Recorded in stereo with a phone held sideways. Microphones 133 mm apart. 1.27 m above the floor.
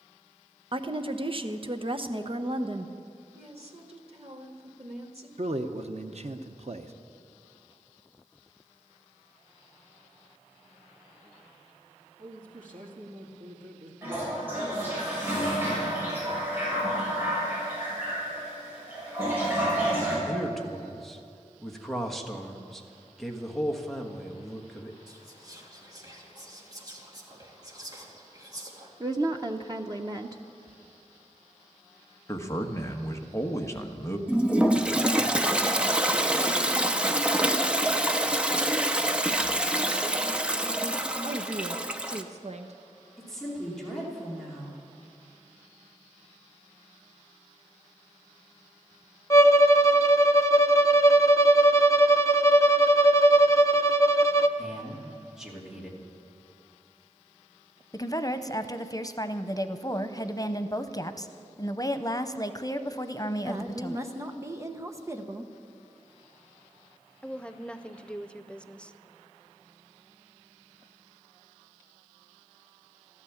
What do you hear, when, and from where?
0.7 s a woman speaking: 40° right (ahead or behind), 0.8 m
3.4 s a woman speaking: 50° right (ahead or behind), 1.7 m
5.4 s a man speaking: 55° right (ahead or behind), 0.9 m
12.2 s a man speaking: 85° right, 2.5 m
14.0 s a toilet flushing: 15° right (ahead or behind), 7 m
20.3 s a man speaking: centre (ahead or behind), 1.3 m
25.1 s whispering: 30° right (ahead or behind), 2.5 m
29.0 s a woman speaking: 30° right (ahead or behind), 0.5 m
30.7 s whispering: 55° left (ahead or behind), 3 m
32.3 s a man speaking: 20° left (ahead or behind), 1.2 m
34.3 s a toilet flushing: 5° right (ahead or behind), 0.7 m
41.2 s a woman speaking: 55° right (ahead or behind), 0.8 m
43.2 s a woman speaking: 5° left (ahead or behind), 2.5 m
49.3 s a violin: 25° left (ahead or behind), 0.7 m
54.6 s a man speaking: 5° right (ahead or behind), 2.5 m
57.9 s a woman speaking: 25° left (ahead or behind), 0.7 m
63.5 s a woman speaking: 20° right (ahead or behind), 1.1 m
67.2 s a woman speaking: 5° left (ahead or behind), 0.6 m